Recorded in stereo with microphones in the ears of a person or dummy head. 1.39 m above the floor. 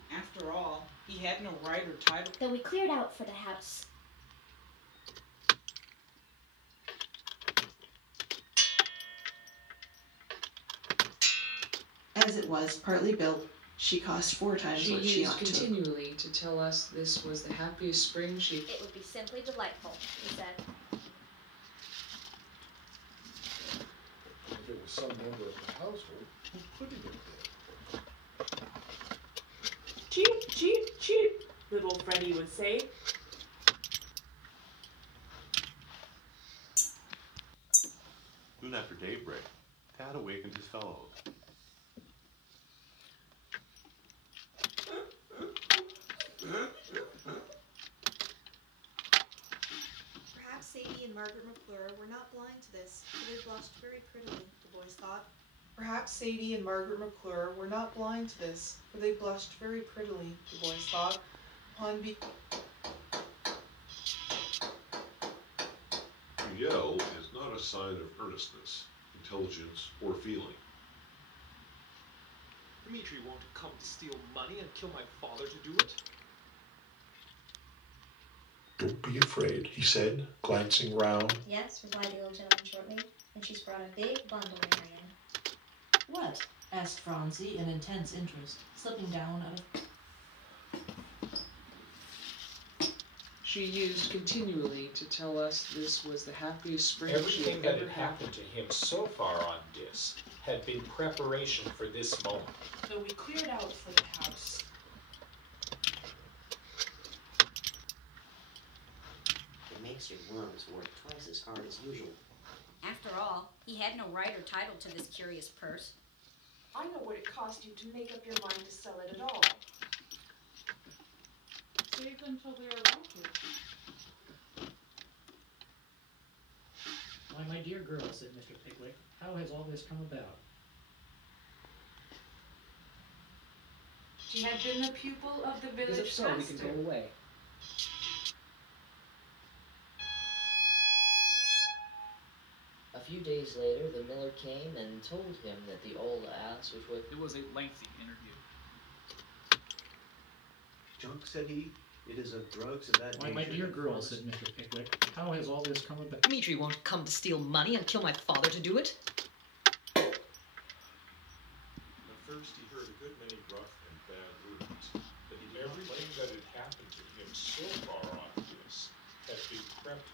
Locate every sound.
0.1 s a woman speaking: 20° left (ahead or behind), 1.7 m; by 2.3 s 30° right (ahead or behind), 0.8 m
2.4 s a woman speaking: 35° left (ahead or behind), 0.5 m
8.6 s a bell: 20° right (ahead or behind), 2 m
12.2 s a woman speaking: 20° right (ahead or behind), 0.8 m
14.7 s a woman speaking: 45° right (ahead or behind), 1.7 m
18.7 s a woman speaking: 10° left (ahead or behind), 0.9 m
24.6 s a man speaking: 55° right (ahead or behind), 0.9 m
30.1 s a woman speaking: 15° right (ahead or behind), 1.3 m
36.8 s hammering: 15° left (ahead or behind), 1.1 m
38.6 s a man speaking: 10° right (ahead or behind), 0.6 m
44.9 s laughter: 20° right (ahead or behind), 1.6 m
50.4 s a woman speaking: 50° right (ahead or behind), 1.0 m
55.8 s a woman speaking: 5° right (ahead or behind), 1.6 m
62.2 s a thud: 15° right (ahead or behind), 1.7 m
66.4 s a man speaking: 35° left (ahead or behind), 1.0 m
72.8 s a man speaking: 15° right (ahead or behind), 0.8 m
78.8 s a man speaking: 5° right (ahead or behind), 1.4 m
81.5 s a woman speaking: 50° right (ahead or behind), 1.7 m
86.1 s a woman speaking: 20° right (ahead or behind), 1.6 m
89.7 s a squeak: 45° left (ahead or behind), 0.6 m
93.4 s a woman speaking: 20° left (ahead or behind), 0.7 m
97.1 s a man speaking: 15° left (ahead or behind), 1.0 m
102.9 s a woman speaking: 5° left (ahead or behind), 2.5 m
109.7 s a man speaking: 5° left (ahead or behind), 1.2 m
112.8 s a woman speaking: 65° left (ahead or behind), 0.7 m
116.7 s a woman speaking: 5° right (ahead or behind), 1.8 m
121.9 s a woman speaking: 20° right (ahead or behind), 0.7 m
127.3 s a man speaking: 20° right (ahead or behind), 1.6 m
134.3 s a woman speaking: 50° right (ahead or behind), 2 m
135.8 s a man speaking: 30° right (ahead or behind), 0.7 m
140.0 s a violin: 60° left (ahead or behind), 1.3 m
142.9 s a man speaking: 20° left (ahead or behind), 1.9 m
147.1 s a man speaking: 70° left (ahead or behind), 0.5 m
151.0 s a man speaking: 15° right (ahead or behind), 1.3 m
153.2 s a man speaking: 5° left (ahead or behind), 2.5 m
156.2 s a man speaking: 60° left (ahead or behind), 0.5 m
159.9 s a pop: centre (ahead or behind), 1.0 m
162.1 s a man speaking: 15° left (ahead or behind), 1.9 m
165.5 s a man speaking: 35° left (ahead or behind), 1.7 m